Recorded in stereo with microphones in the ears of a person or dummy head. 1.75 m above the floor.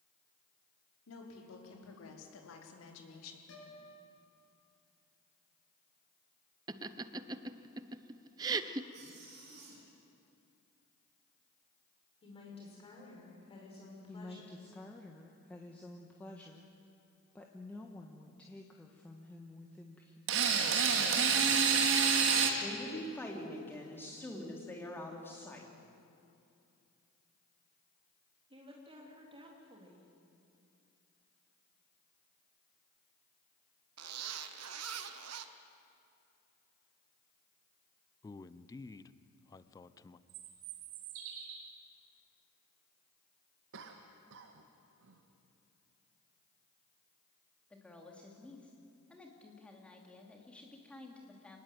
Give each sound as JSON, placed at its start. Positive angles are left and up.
{"t": 1.1, "sound": "a woman speaking", "side_deg": 85, "distance_m": 5.0}
{"t": 3.5, "sound": "a guitar", "side_deg": 80, "distance_m": 8.5}
{"t": 6.7, "sound": "laughter", "side_deg": -15, "distance_m": 1.1}
{"t": 8.9, "sound": "a zipper", "side_deg": -75, "distance_m": 5.5}
{"t": 12.2, "sound": "a woman speaking", "side_deg": 25, "distance_m": 5.5}
{"t": 14.1, "sound": "a woman speaking", "side_deg": 10, "distance_m": 1.4}
{"t": 20.3, "sound": "a drill", "side_deg": -65, "distance_m": 1.8}
{"t": 22.6, "sound": "a woman speaking", "side_deg": 5, "distance_m": 3.0}
{"t": 28.5, "sound": "a woman speaking", "side_deg": -35, "distance_m": 3.5}
{"t": 34.0, "sound": "a zipper", "side_deg": -85, "distance_m": 1.1}
{"t": 38.2, "sound": "a man speaking", "side_deg": 25, "distance_m": 0.7}
{"t": 40.3, "sound": "a bird", "side_deg": -75, "distance_m": 2.5}
{"t": 43.7, "sound": "a cough", "side_deg": -70, "distance_m": 1.7}
{"t": 47.7, "sound": "a woman speaking", "side_deg": -5, "distance_m": 3.0}